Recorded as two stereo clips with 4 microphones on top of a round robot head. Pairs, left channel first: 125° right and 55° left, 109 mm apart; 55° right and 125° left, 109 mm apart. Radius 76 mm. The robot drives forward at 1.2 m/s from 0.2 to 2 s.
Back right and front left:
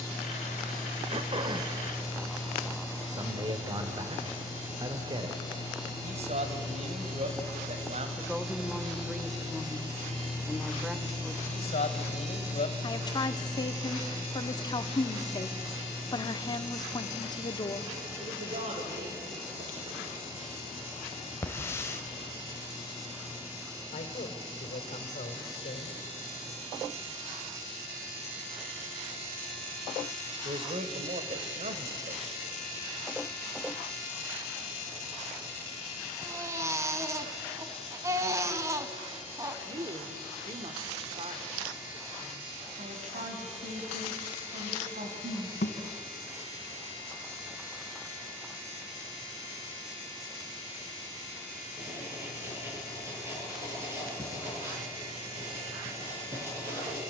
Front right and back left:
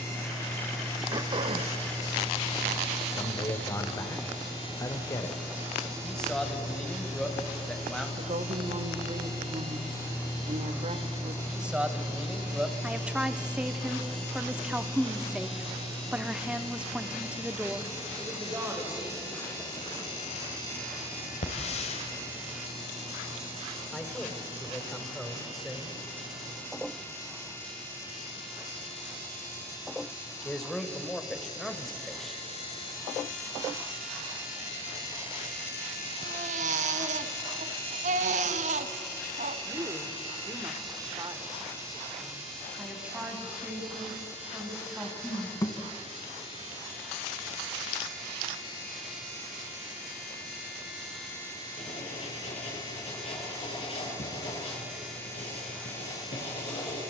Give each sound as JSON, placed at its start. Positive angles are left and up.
{"t": 1.1, "sound": "throat clearing", "azimuth_deg": 80, "distance_m": 1.9}
{"t": 3.1, "sound": "a man speaking", "azimuth_deg": 5, "distance_m": 1.6}
{"t": 6.0, "sound": "a man speaking", "azimuth_deg": 30, "distance_m": 3.0}
{"t": 8.2, "sound": "a woman speaking", "azimuth_deg": 140, "distance_m": 2.0}
{"t": 11.5, "sound": "a man speaking", "azimuth_deg": -150, "distance_m": 2.5}
{"t": 12.8, "sound": "a woman speaking", "azimuth_deg": -155, "distance_m": 1.5}
{"t": 18.2, "sound": "a woman speaking", "azimuth_deg": 60, "distance_m": 3.0}
{"t": 21.4, "sound": "a hiss", "azimuth_deg": -60, "distance_m": 2.5}
{"t": 23.9, "sound": "a man speaking", "azimuth_deg": -140, "distance_m": 2.5}
{"t": 30.4, "sound": "a man speaking", "azimuth_deg": 35, "distance_m": 2.5}
{"t": 36.2, "sound": "a baby crying", "azimuth_deg": 115, "distance_m": 1.5}
{"t": 39.6, "sound": "a woman speaking", "azimuth_deg": 75, "distance_m": 2.0}
{"t": 42.8, "sound": "a woman speaking", "azimuth_deg": 50, "distance_m": 5.5}
{"t": 45.6, "sound": "a thud", "azimuth_deg": -115, "distance_m": 2.5}
{"t": 51.8, "sound": "writing", "azimuth_deg": -15, "distance_m": 7.5}